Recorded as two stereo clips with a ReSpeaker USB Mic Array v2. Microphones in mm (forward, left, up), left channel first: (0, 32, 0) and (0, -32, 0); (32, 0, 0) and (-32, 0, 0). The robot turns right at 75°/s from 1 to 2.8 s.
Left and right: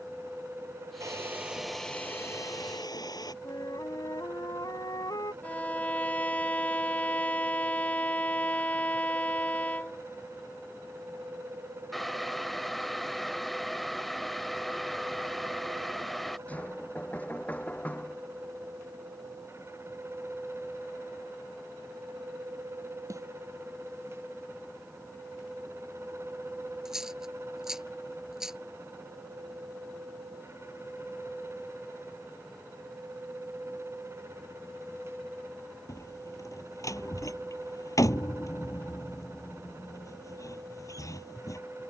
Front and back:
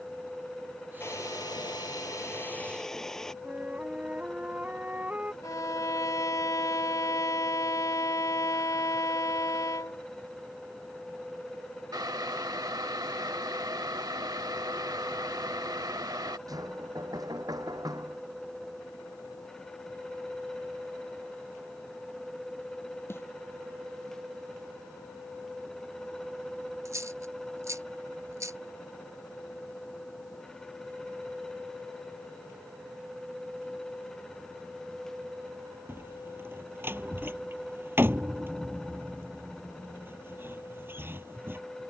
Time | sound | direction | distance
1.0 | a hair dryer | 55° right | ?
3.4 | a flute | 110° left | ?
5.4 | a violin | 25° left | ?
11.9 | boiling | straight behind | ?
16.5 | knocking | 160° left | ?
23.1 | a snare drum | 55° right | ?
26.9 | a dropped coin | 170° right | ?
35.9 | a door slam | 125° left | ?